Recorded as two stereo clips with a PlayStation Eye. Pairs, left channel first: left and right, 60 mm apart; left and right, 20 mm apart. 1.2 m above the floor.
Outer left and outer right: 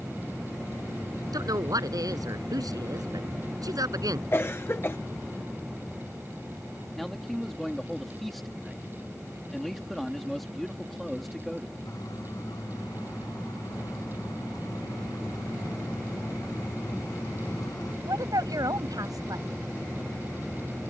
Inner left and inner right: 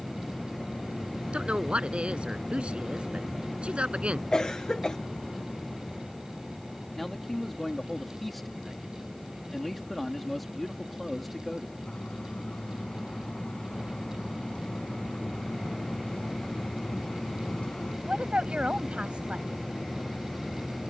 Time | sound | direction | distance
1.3 | a woman speaking | 85° right | ?
4.3 | a cough | 40° left (ahead or behind) | ?
7.0 | a man speaking | 5° left (ahead or behind) | ?
11.8 | a microwave | 85° left | ?
18.0 | a woman speaking | 80° right | ?